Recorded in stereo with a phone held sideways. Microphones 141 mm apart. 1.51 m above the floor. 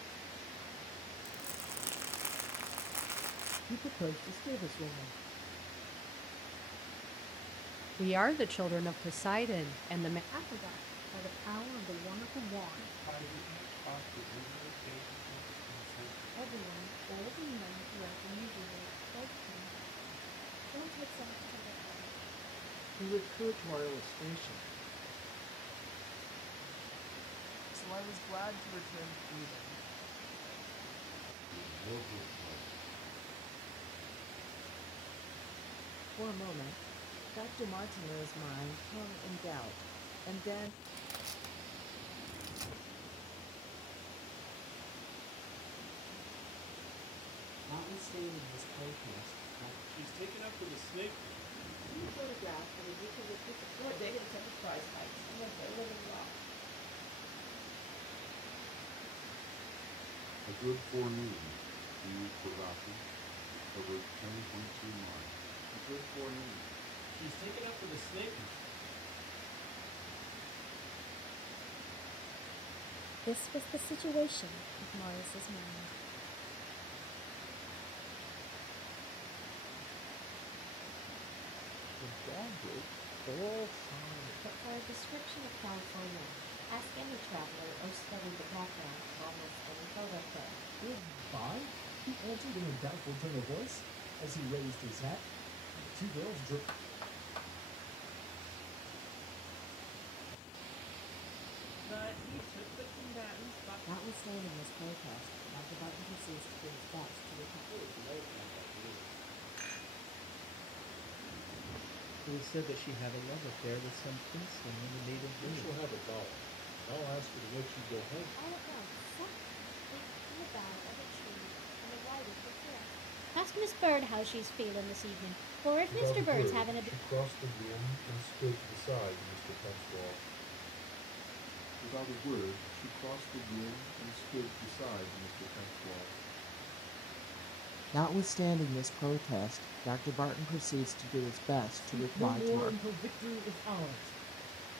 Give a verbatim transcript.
You propose to steal this woman. We are the children of Poseidon, and the ma- After that, by the power of the wonderful wand, everyone, old and young, throughout the usually spoke to him. Don't take so much trouble. We would prove to our illustration. So I was glad to return to Eden. For a moment, Doctor Martineau's mind hung in doubt, and then notwithstanding his protest, she's taken up with a snake. You photograph of a eucalyptus support dated to the prize fights and went to a living rock. A good forenoon, you Purvasi, over ten point two miles. A good forenoon. She's taken up with a snake. This was the situation of Marius's mind. The dog all time. But for a description of California, ask any traveler or study the background of almost any photo clip. Goodbye, he answered in a doubtful tone of voice as he raised his hat. The two girls drew. But he took the combatants back. Notwithstanding his protest, Doctor Barton proceeds to do his best to recover. It was said that she had a love affair with some princeling in the native village. She'll have a dollar. I'll ask her to let you go home. All at once, something in the bough of a tree, and the rider was there. Ask Miss Bird how she's feeling this evening, or if Mister Bird's having a... She crossed the room and stood beside Mister Francois. Without a word, she crossed the room and stood beside Mister Francois. Notwithstanding this protest, Doctor Barton proceeds to do his best to reply to her. No more until victory is ours.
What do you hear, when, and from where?
1.2 s crumpling: 20° right (ahead or behind), 0.6 m
3.7 s a woman speaking: 25° left (ahead or behind), 0.7 m
8.0 s a woman speaking: centre (ahead or behind), 0.6 m
10.3 s a woman speaking: 20° right (ahead or behind), 0.9 m
13.1 s a man speaking: 80° left, 4 m
16.4 s a woman speaking: 50° right (ahead or behind), 1.1 m
20.7 s a woman speaking: 80° right, 2.5 m
23.0 s a man speaking: 10° left (ahead or behind), 1.8 m
27.7 s a woman speaking: 20° left (ahead or behind), 1.1 m
31.5 s a man speaking: 60° right (ahead or behind), 3.5 m
36.2 s a woman speaking: 25° left (ahead or behind), 0.9 m
40.8 s crushing: 30° right (ahead or behind), 1.4 m
47.7 s a woman speaking: 60° right (ahead or behind), 3.5 m
49.9 s a man speaking: 60° right (ahead or behind), 3 m
51.9 s a woman speaking: 35° left (ahead or behind), 3.5 m
53.8 s a woman speaking: 55° left (ahead or behind), 2.5 m
60.5 s a man speaking: 75° right (ahead or behind), 3 m
65.7 s a man speaking: 30° right (ahead or behind), 2.5 m
67.1 s a man speaking: 60° right (ahead or behind), 3.5 m
73.3 s a woman speaking: 35° left (ahead or behind), 0.7 m
82.0 s a man speaking: 25° left (ahead or behind), 0.6 m
84.4 s a woman speaking: 45° right (ahead or behind), 2.5 m
90.8 s a man speaking: 45° right (ahead or behind), 1.8 m
96.7 s knocking: 40° left (ahead or behind), 1.8 m
101.8 s a woman speaking: 20° left (ahead or behind), 2.5 m
103.9 s a woman speaking: 35° left (ahead or behind), 1.3 m
107.7 s a man speaking: 80° right, 4 m
109.6 s a rattle: 15° left (ahead or behind), 3 m
112.3 s a man speaking: 75° left (ahead or behind), 0.8 m
115.4 s a man speaking: 45° left (ahead or behind), 3 m
118.4 s a woman speaking: 55° left (ahead or behind), 1.1 m
123.3 s a woman speaking: 55° right (ahead or behind), 0.7 m
125.9 s a man speaking: 65° left (ahead or behind), 4.5 m
131.8 s a man speaking: 50° left (ahead or behind), 2 m
137.9 s a woman speaking: 25° left (ahead or behind), 0.5 m
141.8 s a man speaking: 65° right (ahead or behind), 1.1 m